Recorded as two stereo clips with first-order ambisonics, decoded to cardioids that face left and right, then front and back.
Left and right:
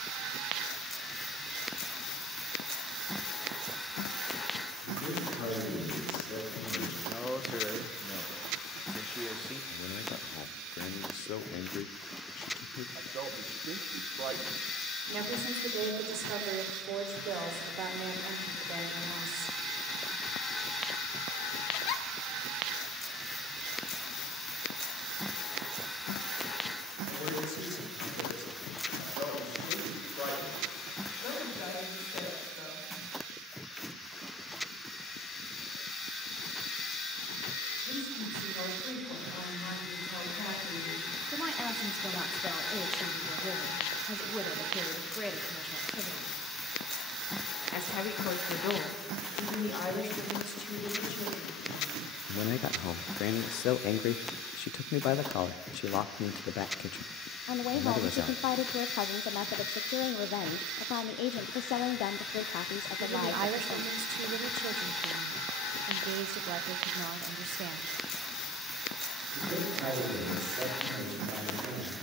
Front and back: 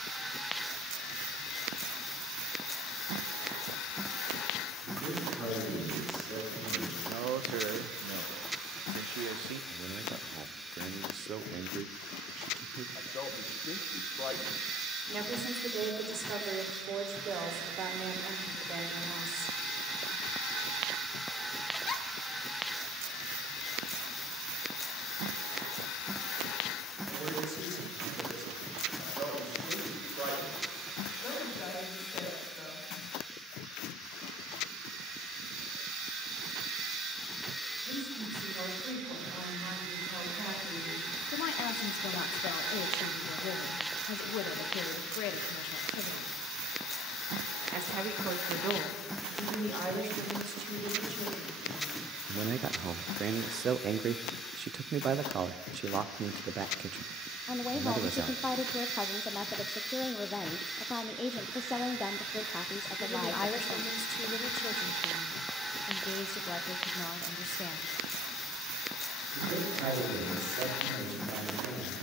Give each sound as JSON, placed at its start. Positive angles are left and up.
{"t": 4.8, "sound": "a man speaking", "azimuth_deg": 125, "distance_m": 10.0}
{"t": 7.1, "sound": "a man speaking", "azimuth_deg": 175, "distance_m": 1.0}
{"t": 9.7, "sound": "a man speaking", "azimuth_deg": 120, "distance_m": 0.8}
{"t": 12.9, "sound": "a man speaking", "azimuth_deg": -50, "distance_m": 1.1}
{"t": 15.1, "sound": "a woman speaking", "azimuth_deg": -140, "distance_m": 4.0}
{"t": 21.7, "sound": "a giggle", "azimuth_deg": 65, "distance_m": 1.3}
{"t": 27.1, "sound": "a man speaking", "azimuth_deg": 120, "distance_m": 8.0}
{"t": 29.0, "sound": "a man speaking", "azimuth_deg": 140, "distance_m": 5.5}
{"t": 31.2, "sound": "a woman speaking", "azimuth_deg": 65, "distance_m": 6.5}
{"t": 37.9, "sound": "a woman speaking", "azimuth_deg": 135, "distance_m": 7.5}
{"t": 41.3, "sound": "a woman speaking", "azimuth_deg": 10, "distance_m": 1.5}
{"t": 47.7, "sound": "a woman speaking", "azimuth_deg": 125, "distance_m": 1.6}
{"t": 49.4, "sound": "a woman speaking", "azimuth_deg": 125, "distance_m": 3.0}
{"t": 52.3, "sound": "a man speaking", "azimuth_deg": 120, "distance_m": 0.5}
{"t": 57.5, "sound": "a woman speaking", "azimuth_deg": 80, "distance_m": 0.5}
{"t": 63.0, "sound": "a woman speaking", "azimuth_deg": -70, "distance_m": 1.0}
{"t": 69.3, "sound": "a man speaking", "azimuth_deg": -150, "distance_m": 9.5}